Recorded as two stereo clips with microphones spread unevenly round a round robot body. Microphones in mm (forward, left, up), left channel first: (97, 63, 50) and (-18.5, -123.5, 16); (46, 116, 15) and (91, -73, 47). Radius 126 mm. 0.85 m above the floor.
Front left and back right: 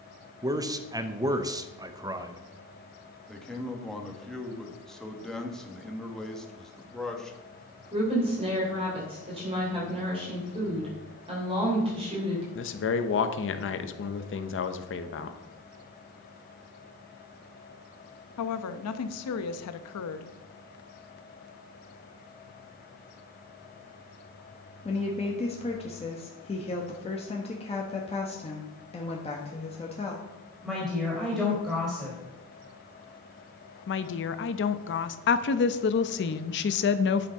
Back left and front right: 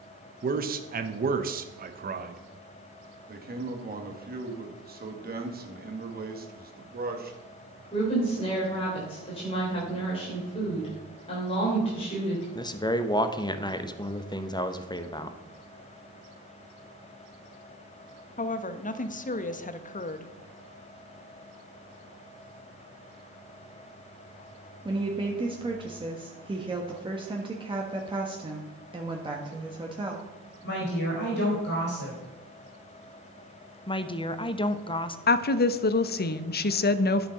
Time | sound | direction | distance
0.4 | a man speaking | 75° right | 1.0 m
3.3 | a man speaking | 35° right | 1.9 m
7.9 | a woman speaking | 170° left | 3.5 m
12.6 | a man speaking | 55° left | 1.0 m
18.4 | a woman speaking | 60° left | 0.9 m
24.9 | a woman speaking | 10° right | 1.4 m
30.6 | a woman speaking | 150° left | 4 m
33.9 | a woman speaking | 65° left | 0.7 m
35.3 | a woman speaking | 100° left | 0.7 m